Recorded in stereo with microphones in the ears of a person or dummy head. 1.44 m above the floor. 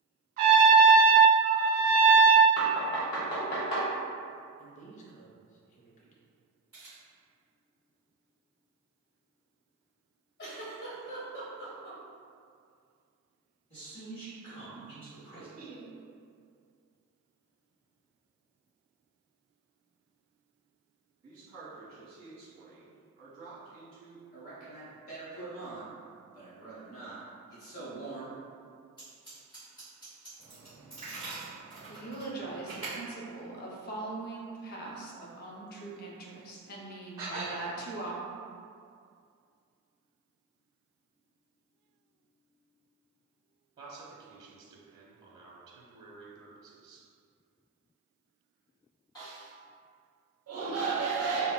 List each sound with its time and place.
0.4 s a trumpet: 50° right (ahead or behind), 0.8 m
2.6 s knocking: 55° left (ahead or behind), 1.0 m
4.6 s a man speaking: 45° left (ahead or behind), 0.6 m
6.7 s a camera shutter: 10° right (ahead or behind), 1.5 m
10.4 s a giggle: 60° left (ahead or behind), 0.9 m
13.7 s a man speaking: 40° left (ahead or behind), 1.4 m
15.6 s laughter: 45° right (ahead or behind), 0.5 m
21.2 s a man speaking: 40° right (ahead or behind), 0.9 m
24.3 s a man speaking: 50° left (ahead or behind), 0.8 m
29.0 s scissors: 25° left (ahead or behind), 1.1 m
30.4 s a dropped coin: 25° left (ahead or behind), 1.2 m
31.9 s a woman speaking: 55° left (ahead or behind), 0.5 m
37.2 s dishes clattering: 20° right (ahead or behind), 0.7 m
43.8 s a man speaking: 35° right (ahead or behind), 0.6 m
49.1 s a snare drum: 25° left (ahead or behind), 1.5 m
50.5 s a shout: 75° right (ahead or behind), 0.6 m